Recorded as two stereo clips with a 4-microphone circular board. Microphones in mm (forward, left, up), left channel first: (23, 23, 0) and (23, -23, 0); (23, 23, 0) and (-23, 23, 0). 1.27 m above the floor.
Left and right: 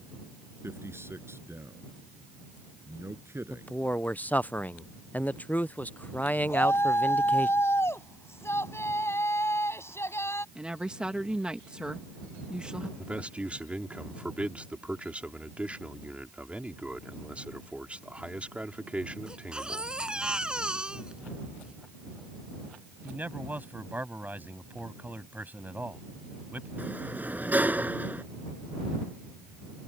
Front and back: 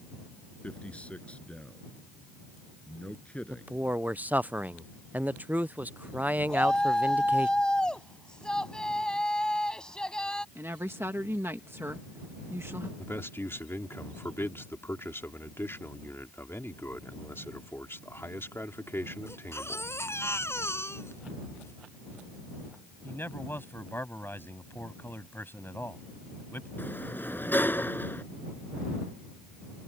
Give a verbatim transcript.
fifty-six down. No kidding. The poor were suffering, and the truth was crying out for vindication. Selfish sugar! And every Saturday night, sir, you shall have... The best use of income forbids the purchase of an additional unit of any good unless it affords the highest gratification obtainable. He never was for barbarizing a poor colored person at all. Whip.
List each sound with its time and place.
0.6 s a man speaking: 60° right
3.5 s a man speaking: 135° left
6.5 s a shout: 75° left
10.6 s a woman speaking: 155° right
13.0 s a man speaking: 25° right
19.3 s a baby crying: 20° right
23.0 s a man speaking: 40° right
26.8 s a sliding door: 40° right